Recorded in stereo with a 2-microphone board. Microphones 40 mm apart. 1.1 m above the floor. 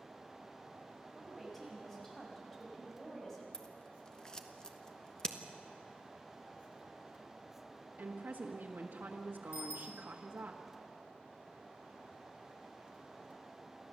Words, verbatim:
And presently, when Toddy was gone, she caught his eye.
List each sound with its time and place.
1.1 s a woman speaking: 10° left (ahead or behind), 5.5 m
3.5 s scissors: 25° left (ahead or behind), 1.2 m
8.0 s a woman speaking: 75° right (ahead or behind), 1.4 m
9.5 s a bicycle bell: 75° left (ahead or behind), 2 m